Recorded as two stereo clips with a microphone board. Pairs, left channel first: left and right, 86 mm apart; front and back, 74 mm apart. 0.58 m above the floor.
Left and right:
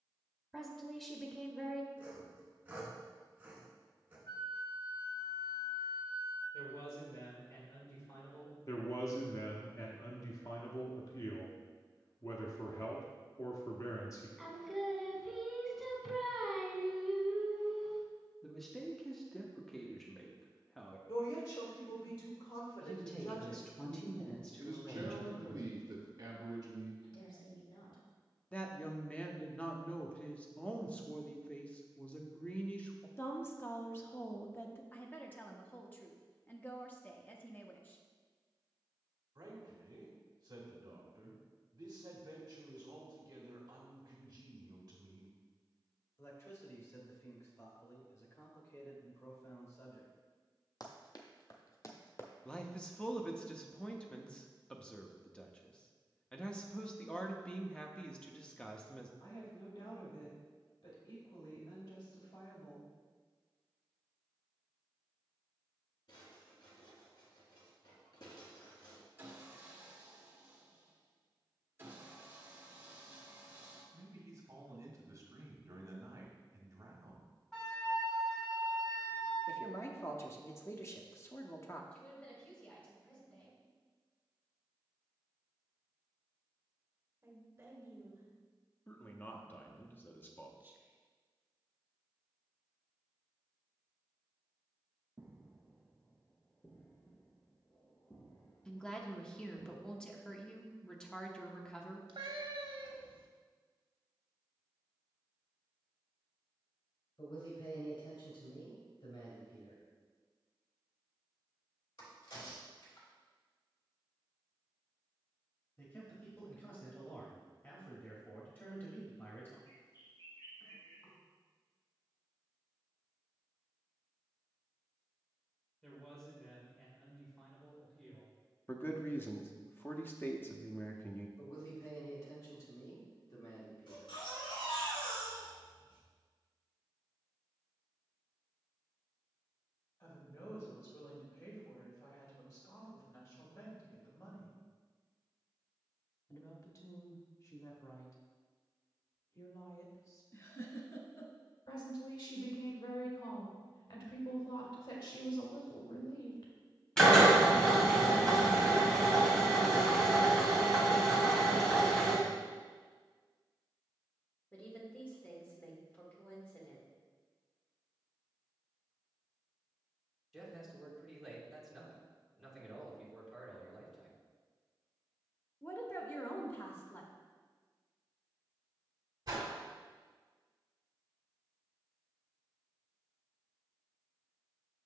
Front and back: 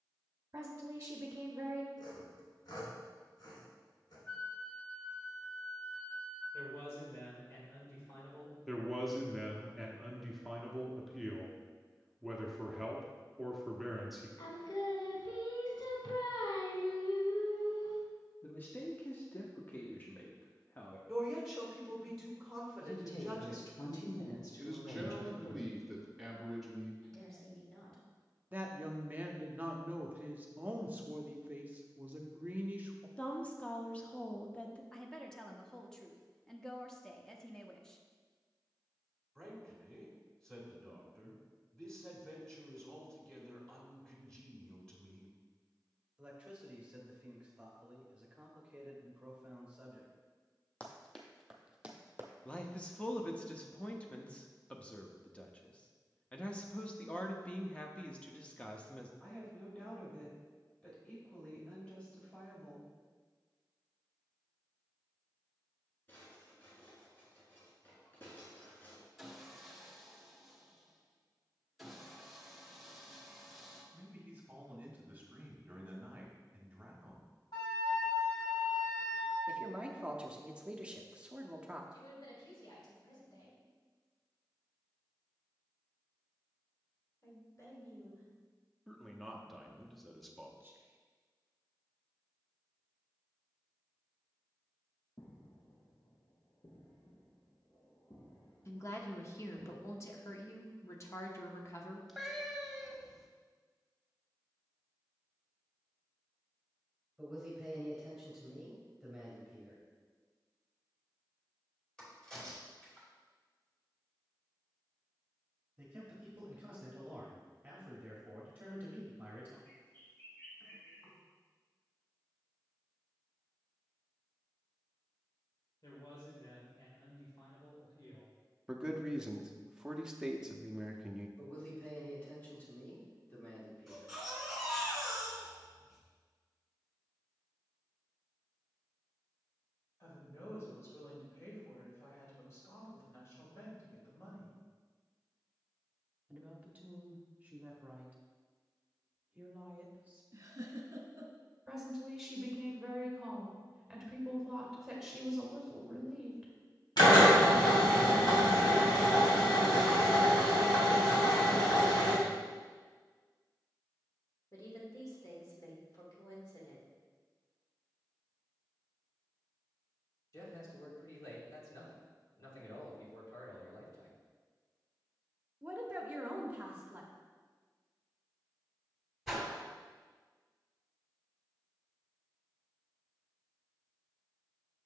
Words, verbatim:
Presently she became very There was in them an undefinable There was in them an undefinable appeal, whether for help or forbearance. He I'm gonna be surprised. The mistake his deprecators make, however. Nor yet shall people be too confident to judge it. twenty minutes to It is generally believed that the Aborigine I dare say you not. That young man did not know that his own swarthy face was a greenish. Some scholars hold that the... I had better tell him the whole truth, and go or stay, as he may wish. Frankly, said the doctor, this adventure is altogether uncongenial to me. Electricity, said the Phoenix thoughtfully, is a complicated and profound subject. Life is full of its disappointments, observed the Duchess, and I suppose the art of being happy is to disguise them as... I have no doubt of it, but equally unjustifiable. Maybe he's fallen into the stream during the night and drowned. If your mind falters in its leadership, the sword will drop. She would have been a Puseyite to the present day. I beg you. Certainly not, Diamond, said his father. I'm glad you are here, but won't it hurt you? Retard your recovery? But will he pay any attention to me? Demanded Peter. They kept the people in constant alarm. Alfred, therefore, determined to meet the pirates. There was in them an undefinable appeal. For good reasons, forty states of the American Union. But will he pay any attention to me? Demanded Peter. Heaven knows I was willing to pay for it if I had to abscond with the National Bank to get the money. And about the tomb, she let write, Here lieth. Presently she became very calm, and people thought that she was a little relieved. But even these things make for coincidence. Jeff has to work pretty late, but that's nothing. Nothing at all if you've worked hard all your lifetime. What about your own past life?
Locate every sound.
0.5 s a woman speaking: 170° left, 0.8 m
2.0 s sawing: 20° right, 2.5 m
4.3 s a flute: 65° left, 1.1 m
6.5 s a man speaking: 45° left, 2.5 m
8.7 s a man speaking: 90° left, 0.8 m
14.4 s singing: straight ahead, 0.9 m
18.4 s a man speaking: 5° left, 0.7 m
21.1 s a woman speaking: 95° left, 1.7 m
22.8 s a woman speaking: 10° left, 1.7 m
24.6 s a man speaking: 95° right, 1.3 m
27.0 s a woman speaking: 85° left, 2.5 m
28.5 s a woman speaking: 145° left, 0.7 m
33.2 s a woman speaking: 55° left, 0.7 m
34.9 s a woman speaking: 70° left, 0.6 m
39.4 s a man speaking: 80° right, 1.6 m
46.2 s a man speaking: 115° left, 1.2 m
50.8 s running footsteps: 65° left, 0.9 m; by 52.3 s 140° left, 0.8 m
52.5 s a man speaking: 35° left, 0.6 m
59.2 s a woman speaking: 75° left, 2.5 m
66.1 s a drawer: 60° left, 1.9 m
69.2 s sawing: 90° right, 1.3 m
73.9 s a man speaking: 120° right, 1.2 m
77.5 s a flute: 10° left, 2.5 m
79.5 s a man speaking: 115° left, 0.6 m
81.9 s a woman speaking: 15° left, 2.5 m
87.2 s a woman speaking: 40° right, 2 m
88.9 s a man speaking: 85° left, 0.7 m
90.6 s whispering: 140° right, 0.8 m
95.2 s footsteps: 30° right, 1.2 m; by 99.7 s 50° left, 4 m
98.7 s a woman speaking: 15° left, 0.8 m
102.1 s a cat meowing: 95° right, 0.9 m
107.2 s a man speaking: 95° left, 2.5 m
112.0 s a crack: 75° left, 2.5 m
115.8 s a man speaking: 135° left, 1.3 m
119.7 s a bird: 60° left, 1.5 m
125.8 s a man speaking: 10° left, 2 m
128.7 s a man speaking: 110° left, 0.6 m
131.4 s a man speaking: 60° left, 1.8 m
133.9 s a baby crying: 95° left, 2.5 m
140.0 s a woman speaking: 45° left, 2.5 m
146.3 s a woman speaking: 120° left, 1.1 m
150.3 s a giggle: 135° left, 0.9 m
151.7 s a woman speaking: 95° left, 2.0 m
157.0 s a drill: 10° left, 2 m
164.5 s a woman speaking: 30° left, 1.9 m
170.3 s a man speaking: 5° right, 1.9 m
175.6 s a woman speaking: 130° left, 0.9 m
179.3 s a whoosh: 90° right, 1.8 m